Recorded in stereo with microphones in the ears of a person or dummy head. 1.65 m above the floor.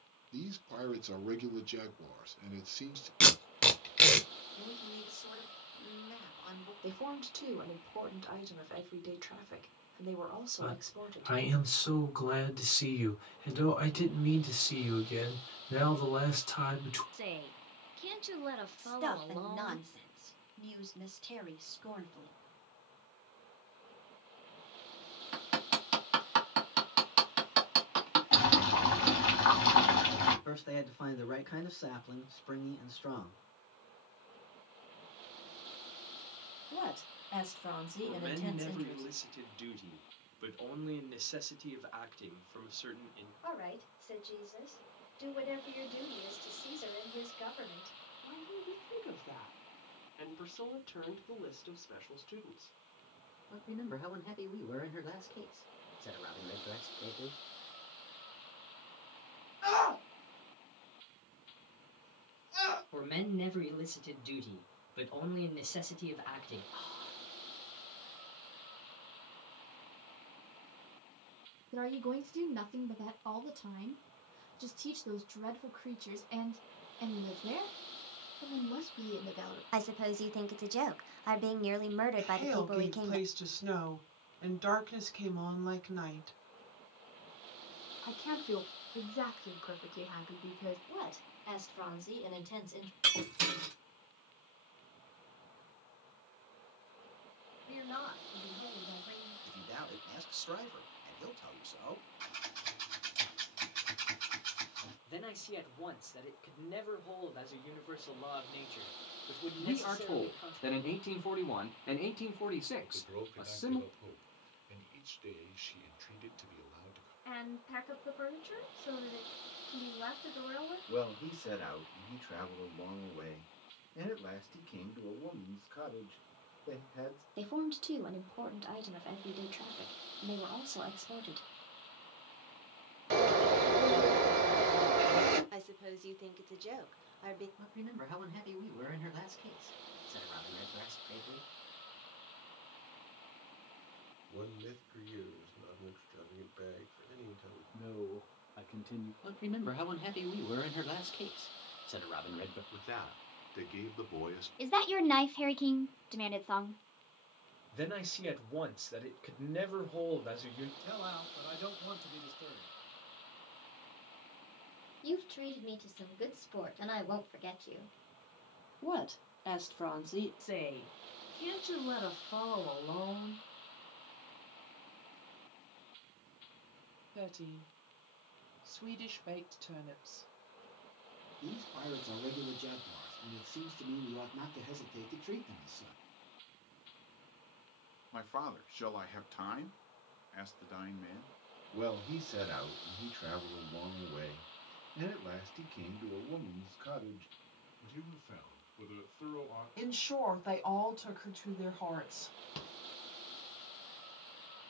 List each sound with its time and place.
0.3 s a man speaking: 45° right (ahead or behind), 0.7 m
3.2 s tape being pulled: 15° left (ahead or behind), 0.7 m
4.5 s a woman speaking: 90° left, 1.4 m
6.8 s a woman speaking: 75° right (ahead or behind), 1.3 m
10.6 s a man speaking: 50° left (ahead or behind), 1.6 m
17.1 s a woman speaking: 45° right (ahead or behind), 0.6 m
18.8 s a woman speaking: 5° left (ahead or behind), 0.8 m
25.3 s hammering: 55° right (ahead or behind), 0.9 m
28.3 s boiling: 65° left (ahead or behind), 1.7 m
30.4 s a man speaking: 70° left (ahead or behind), 1.4 m
36.7 s a woman speaking: 50° left (ahead or behind), 0.7 m
38.0 s a man speaking: 60° right (ahead or behind), 0.9 m
43.4 s a woman speaking: 40° left (ahead or behind), 1.6 m
48.2 s a woman speaking: 85° left, 1.0 m
53.5 s a man speaking: 25° left (ahead or behind), 0.6 m
59.6 s a shout: 45° left (ahead or behind), 0.7 m
62.9 s a man speaking: 35° left (ahead or behind), 1.6 m
66.7 s whispering: 65° left (ahead or behind), 1.1 m
71.7 s a woman speaking: 55° right (ahead or behind), 0.6 m
78.4 s a woman speaking: 60° left (ahead or behind), 1.0 m
79.7 s a woman speaking: 75° right (ahead or behind), 0.5 m
82.2 s a woman speaking: 75° right (ahead or behind), 1.5 m
88.0 s a woman speaking: 60° left (ahead or behind), 0.9 m
90.9 s a woman speaking: 80° left, 1.2 m
93.0 s breaking glass: 45° right (ahead or behind), 1.5 m
97.7 s a woman speaking: 55° left (ahead or behind), 1.6 m
99.5 s a man speaking: 75° right (ahead or behind), 1.0 m
102.2 s scissors: 40° right (ahead or behind), 1.6 m
105.1 s a man speaking: 20° left (ahead or behind), 0.8 m
109.6 s a man speaking: 45° left (ahead or behind), 0.8 m
112.8 s a man speaking: 45° right (ahead or behind), 1.1 m
117.2 s a woman speaking: 50° left (ahead or behind), 0.8 m
120.9 s a man speaking: 35° left (ahead or behind), 0.7 m
127.4 s a woman speaking: 25° right (ahead or behind), 0.9 m
133.1 s a bird: 35° right (ahead or behind), 1.1 m
135.5 s a woman speaking: 25° right (ahead or behind), 0.7 m
137.6 s a man speaking: 55° right (ahead or behind), 1.2 m
144.3 s a man speaking: 75° right (ahead or behind), 1.4 m
147.7 s a man speaking: 25° left (ahead or behind), 0.6 m
149.2 s a man speaking: 40° left (ahead or behind), 0.6 m
152.7 s a man speaking: 70° left (ahead or behind), 0.8 m
154.6 s a woman speaking: 15° left (ahead or behind), 0.5 m
157.7 s a man speaking: centre (ahead or behind), 0.8 m
160.8 s a man speaking: 65° right (ahead or behind), 1.3 m
165.0 s a woman speaking: 60° left (ahead or behind), 1.0 m
168.8 s a woman speaking: 30° left (ahead or behind), 0.5 m
170.4 s a woman speaking: 40° left (ahead or behind), 0.8 m
177.2 s a woman speaking: 50° right (ahead or behind), 0.7 m
181.4 s a man speaking: 30° right (ahead or behind), 0.7 m
188.1 s a man speaking: 50° left (ahead or behind), 0.5 m
191.7 s a man speaking: 45° right (ahead or behind), 0.8 m
197.8 s a man speaking: 55° left (ahead or behind), 1.2 m
199.8 s a woman speaking: 5° left (ahead or behind), 1.0 m
202.6 s a rattle: 60° left (ahead or behind), 1.1 m